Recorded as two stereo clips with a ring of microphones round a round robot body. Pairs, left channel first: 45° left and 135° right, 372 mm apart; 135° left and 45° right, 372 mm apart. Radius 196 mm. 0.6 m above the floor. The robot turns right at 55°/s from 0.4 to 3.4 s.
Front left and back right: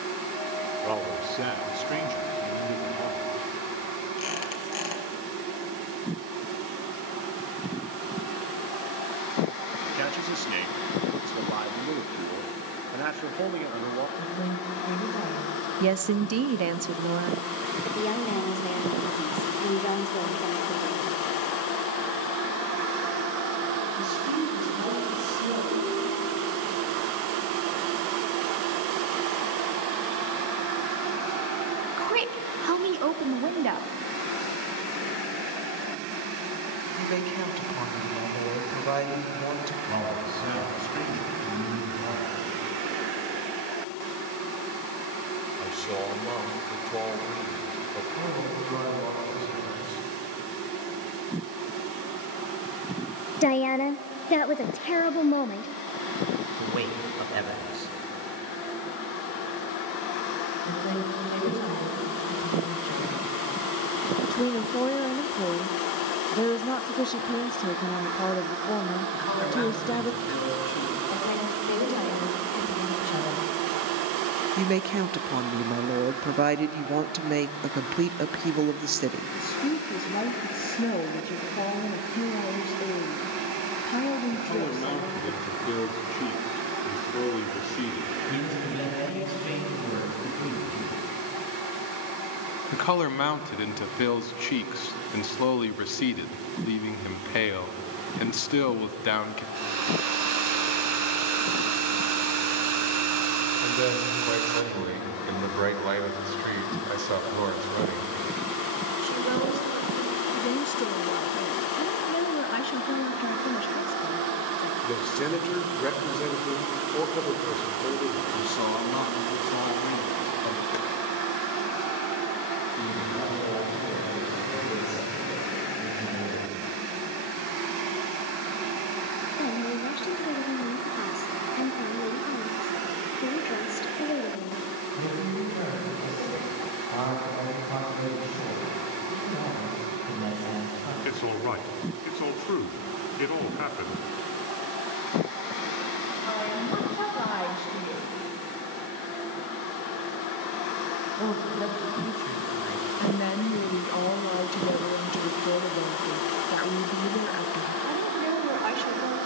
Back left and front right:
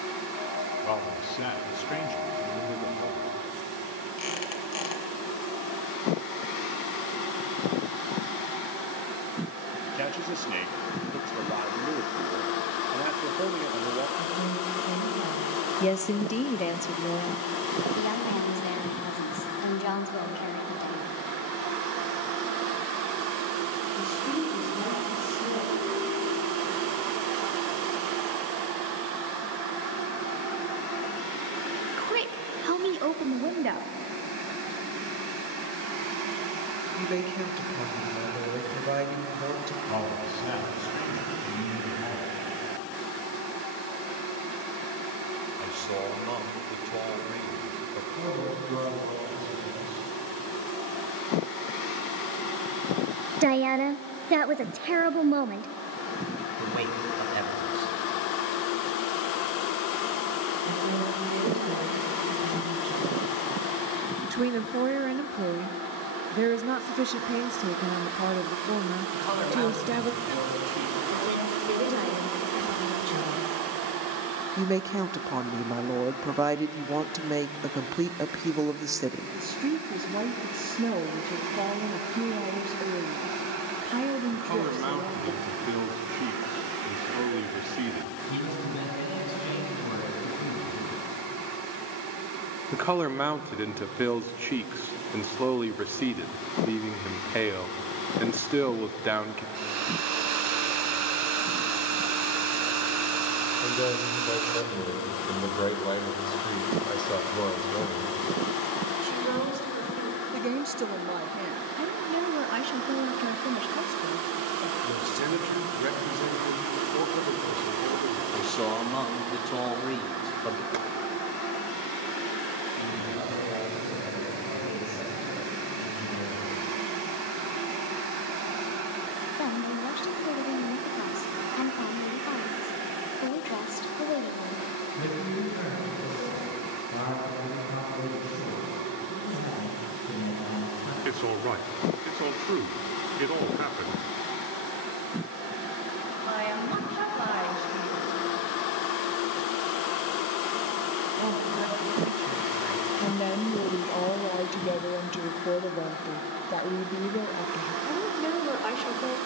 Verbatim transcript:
All set. A stranger came into the hall. Catches a snake, puts the live into the pool, and after holding it underwater... Yes, indeed, answered Laura. The young man was there in the business, when John's brother came to the door. The stranger is very asleep. Quick! Help me open the window! They can't depart me all the way, provided you want to call. Sad stranger came into the hall. You saw none of the tall reeds, the puddle of dry moccasins. Diana, that was a terrible moment. The weight of evidence. And then they talked between each other. Between the foyer and the pool, there is not sufficient pains taken on the part of the former to establish... Again, they retired, accompanying each other. You may count upon me, my lord, provided you want to make a complete upheaval of the city. The street was white with snow which had fallen a few hours earlier, piled in drifts. The color mounted into Bill's cheeks and slowly receded. He must have met any exchange of words between the two. The color mounted into Phil's cheeks and slowly receded, leaving him pale and still with downcast. And then, quite suddenly, in the bright light of the street, I saw Flora's wedding. She rose to her feet. The game's still in my hands. I don't know where I shall go after I finish high school. No senator, representative, or other person holding... They saw none of the tall reeds, but the... awaiting them. When we returned to the city, our errand calculated short. What happened in that last tunnel? It's all right. It's all true. It all happened. I am much obliged to you. Oh, clever creature, Clyde. And then will we all ride together unto the court of Arthur, that we be there at the... I don't know where I shall go.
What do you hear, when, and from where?
0.8 s a man speaking: 135° left, 1.5 m; by 3.2 s 95° right, 1.5 m
4.2 s a squeak: 95° left, 1.9 m
9.8 s a man speaking: 110° right, 0.9 m
14.2 s a woman speaking: 115° left, 3.5 m
15.8 s a woman speaking: 160° right, 0.7 m
17.8 s a woman speaking: 115° left, 1.7 m
24.0 s a woman speaking: 150° right, 7.5 m
25.7 s a ringtone: 65° right, 6 m
32.0 s a woman speaking: 95° right, 1.2 m
37.0 s a woman speaking: 110° right, 2.5 m
39.9 s a man speaking: 160° left, 5 m
45.6 s a man speaking: 45° right, 3 m
48.1 s a man speaking: 100° right, 6.5 m
53.4 s a woman speaking: 5° right, 0.6 m
56.6 s a man speaking: 85° right, 3 m
60.6 s a woman speaking: 5° left, 3.5 m
64.2 s a woman speaking: 25° right, 0.6 m
69.1 s a man speaking: 10° right, 4.5 m
71.1 s a woman speaking: 10° left, 3 m
74.6 s a woman speaking: 115° right, 0.6 m
79.3 s a woman speaking: straight ahead, 1.4 m
84.3 s a man speaking: 25° right, 1.5 m
88.3 s a man speaking: 155° left, 7 m
92.7 s a man speaking: 40° left, 0.8 m
99.5 s a hair dryer: 90° right, 3 m
103.6 s a man speaking: 150° right, 1.9 m
109.0 s a woman speaking: 90° right, 3 m
110.3 s a woman speaking: 5° left, 0.9 m
111.8 s a woman speaking: straight ahead, 1.3 m
114.8 s a man speaking: 45° right, 2.5 m
118.3 s a man speaking: 45° left, 1.8 m
120.7 s chopping: 10° right, 3.5 m
122.8 s a man speaking: 145° left, 9 m
129.4 s a woman speaking: 105° left, 1.2 m
135.0 s a man speaking: 170° right, 4.5 m
141.1 s a man speaking: 5° left, 1.4 m
146.2 s a woman speaking: 35° right, 3 m
151.2 s a man speaking: 40° right, 4.5 m
153.0 s a woman speaking: 70° left, 0.8 m
157.8 s a woman speaking: 135° right, 2 m